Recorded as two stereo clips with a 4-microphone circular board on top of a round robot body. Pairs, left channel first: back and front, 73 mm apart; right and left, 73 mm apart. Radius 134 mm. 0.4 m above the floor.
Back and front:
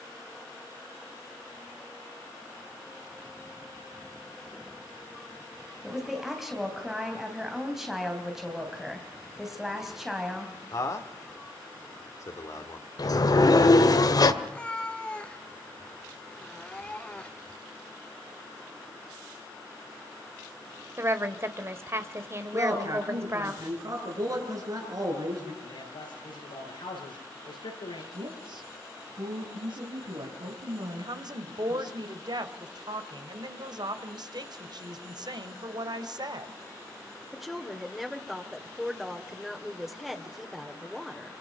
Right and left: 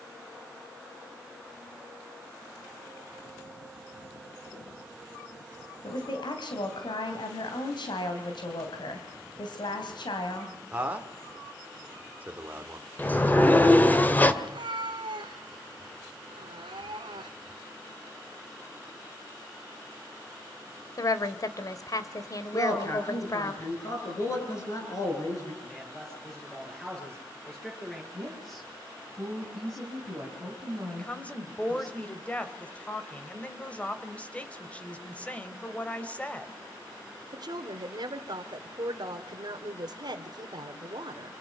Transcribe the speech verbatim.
It was the actual crying of her own child which awoke her. This last child. Huh? Said the loud one. The Reverend Septimus passed his hand wearily well, over his brow. The Lord does not always and thus visited all the houses. They stripped the rain. Oops. Comes and bores me to death with talking, and then goes off and mistakes what she's been saying for what I said. The children had never thought that the poor dog could not move his head to keep out of the water.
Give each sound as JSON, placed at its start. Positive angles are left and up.
{"t": 5.8, "sound": "a woman speaking", "azimuth_deg": -85, "distance_m": 3.5}
{"t": 10.7, "sound": "a man speaking", "azimuth_deg": 155, "distance_m": 2.0}
{"t": 13.0, "sound": "a sliding door", "azimuth_deg": -155, "distance_m": 1.9}
{"t": 14.4, "sound": "a cat meowing", "azimuth_deg": 105, "distance_m": 1.2}
{"t": 21.0, "sound": "a woman speaking", "azimuth_deg": -55, "distance_m": 2.0}
{"t": 22.5, "sound": "a man speaking", "azimuth_deg": -40, "distance_m": 7.5}
{"t": 25.6, "sound": "a man speaking", "azimuth_deg": -175, "distance_m": 8.5}
{"t": 28.1, "sound": "a woman speaking", "azimuth_deg": -5, "distance_m": 4.5}
{"t": 30.9, "sound": "a woman speaking", "azimuth_deg": -20, "distance_m": 2.5}
{"t": 37.3, "sound": "a woman speaking", "azimuth_deg": 85, "distance_m": 2.0}